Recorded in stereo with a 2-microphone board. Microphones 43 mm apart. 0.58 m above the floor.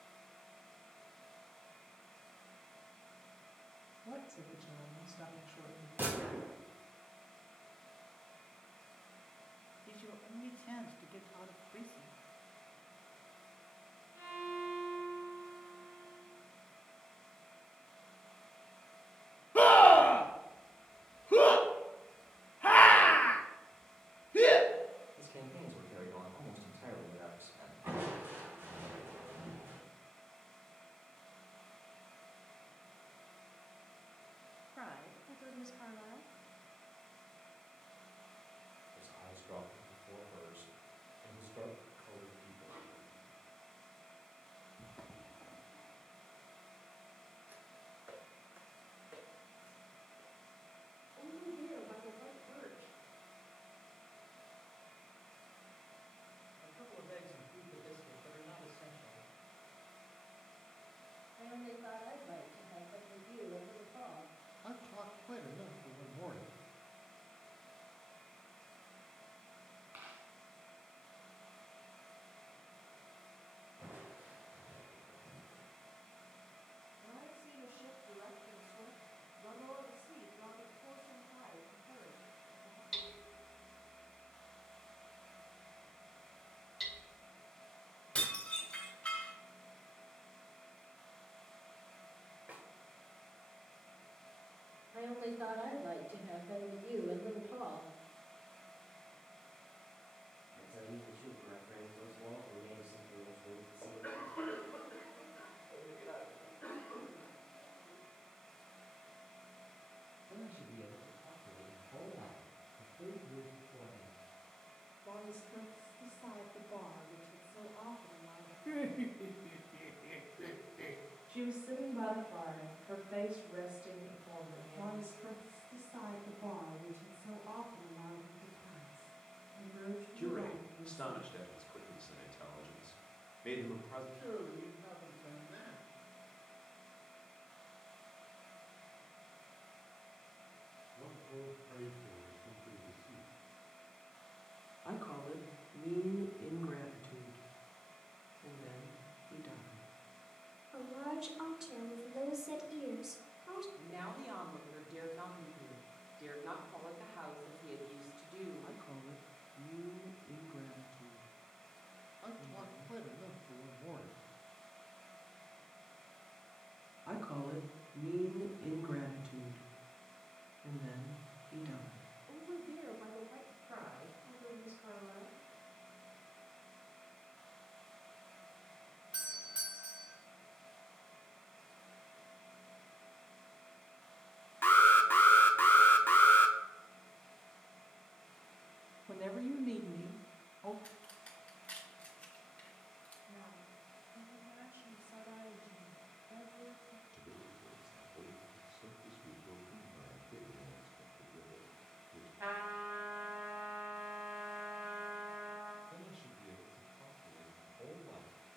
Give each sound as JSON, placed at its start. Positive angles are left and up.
{"t": 4.0, "sound": "a woman speaking", "side_deg": -15, "distance_m": 1.2}
{"t": 6.0, "sound": "a gunshot", "side_deg": -65, "distance_m": 3.5}
{"t": 9.9, "sound": "a man speaking", "side_deg": 35, "distance_m": 0.7}
{"t": 14.1, "sound": "a violin", "side_deg": -55, "distance_m": 2.5}
{"t": 19.6, "sound": "a scream", "side_deg": 45, "distance_m": 1.0}
{"t": 25.2, "sound": "a man speaking", "side_deg": -65, "distance_m": 1.7}
{"t": 27.8, "sound": "crushing", "side_deg": -75, "distance_m": 4.0}
{"t": 34.8, "sound": "a woman speaking", "side_deg": 15, "distance_m": 0.7}
{"t": 39.0, "sound": "a man speaking", "side_deg": -55, "distance_m": 1.7}
{"t": 42.7, "sound": "a snare drum", "side_deg": -80, "distance_m": 4.0}
{"t": 44.8, "sound": "footsteps", "side_deg": 25, "distance_m": 1.3}
{"t": 51.2, "sound": "a woman speaking", "side_deg": -60, "distance_m": 3.0}
{"t": 56.6, "sound": "a man speaking", "side_deg": 30, "distance_m": 2.5}
{"t": 61.4, "sound": "a woman speaking", "side_deg": -40, "distance_m": 2.5}
{"t": 64.6, "sound": "a man speaking", "side_deg": 15, "distance_m": 0.8}
{"t": 69.9, "sound": "a dropped coin", "side_deg": -55, "distance_m": 2.5}
{"t": 73.8, "sound": "crushing", "side_deg": -55, "distance_m": 3.0}
{"t": 77.0, "sound": "a woman speaking", "side_deg": -75, "distance_m": 3.5}
{"t": 82.9, "sound": "hammering", "side_deg": 0, "distance_m": 1.5}
{"t": 88.2, "sound": "dishes clattering", "side_deg": 30, "distance_m": 2.0}
{"t": 92.5, "sound": "a snare drum", "side_deg": -45, "distance_m": 1.8}
{"t": 94.9, "sound": "a woman speaking", "side_deg": -50, "distance_m": 1.6}
{"t": 100.5, "sound": "a man speaking", "side_deg": -45, "distance_m": 2.5}
{"t": 103.8, "sound": "a cough", "side_deg": 45, "distance_m": 1.7}
{"t": 110.3, "sound": "a man speaking", "side_deg": -65, "distance_m": 3.0}
{"t": 115.0, "sound": "a woman speaking", "side_deg": 40, "distance_m": 1.5}
{"t": 118.7, "sound": "laughter", "side_deg": 10, "distance_m": 0.7}
{"t": 121.3, "sound": "a woman speaking", "side_deg": -30, "distance_m": 2.0}
{"t": 124.8, "sound": "a woman speaking", "side_deg": -75, "distance_m": 3.0}
{"t": 130.2, "sound": "a man speaking", "side_deg": 25, "distance_m": 1.2}
{"t": 134.1, "sound": "a man speaking", "side_deg": -40, "distance_m": 2.0}
{"t": 140.9, "sound": "a man speaking", "side_deg": -10, "distance_m": 1.3}
{"t": 144.8, "sound": "a woman speaking", "side_deg": 40, "distance_m": 1.1}
{"t": 150.7, "sound": "a woman speaking", "side_deg": -10, "distance_m": 1.6}
{"t": 153.8, "sound": "a woman speaking", "side_deg": -15, "distance_m": 1.5}
{"t": 158.6, "sound": "a woman speaking", "side_deg": 20, "distance_m": 0.6}
{"t": 162.2, "sound": "a man speaking", "side_deg": 0, "distance_m": 0.7}
{"t": 167.1, "sound": "a woman speaking", "side_deg": -20, "distance_m": 0.9}
{"t": 172.3, "sound": "a woman speaking", "side_deg": -55, "distance_m": 1.0}
{"t": 173.7, "sound": "a woman speaking", "side_deg": -75, "distance_m": 3.0}
{"t": 179.1, "sound": "a doorbell", "side_deg": -25, "distance_m": 1.8}
{"t": 184.6, "sound": "an alarm", "side_deg": 55, "distance_m": 0.6}
{"t": 189.1, "sound": "a woman speaking", "side_deg": 10, "distance_m": 0.7}
{"t": 190.8, "sound": "a crack", "side_deg": 30, "distance_m": 1.4}
{"t": 193.3, "sound": "a woman speaking", "side_deg": -70, "distance_m": 2.0}
{"t": 197.1, "sound": "a man speaking", "side_deg": -15, "distance_m": 1.3}
{"t": 202.4, "sound": "a trumpet", "side_deg": -75, "distance_m": 1.3}
{"t": 205.9, "sound": "a man speaking", "side_deg": -10, "distance_m": 1.5}